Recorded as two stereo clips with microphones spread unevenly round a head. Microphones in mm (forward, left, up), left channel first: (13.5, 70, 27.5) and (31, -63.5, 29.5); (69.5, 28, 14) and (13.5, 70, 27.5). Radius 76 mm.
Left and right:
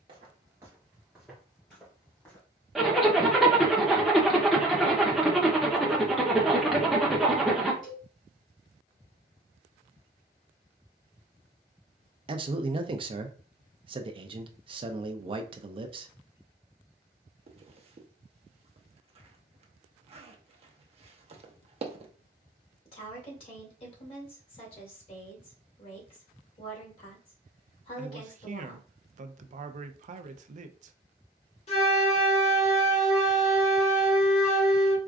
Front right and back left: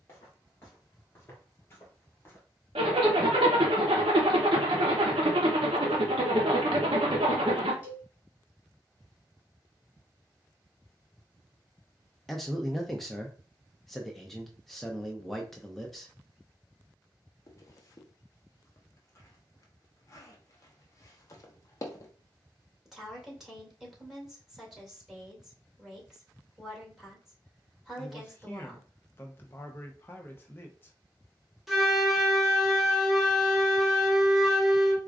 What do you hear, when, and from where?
0.1 s footsteps: 105° right, 1.3 m; by 2.5 s 30° left, 2 m
2.8 s a zipper: 170° right, 0.6 m
7.8 s a cowbell: 75° left, 1.5 m
12.3 s a man speaking: 110° right, 0.6 m
17.5 s a zipper: 50° right, 0.8 m
22.9 s a woman speaking: 55° left, 2 m
27.9 s a man speaking: 85° right, 0.5 m
31.7 s a flute: 65° left, 1.2 m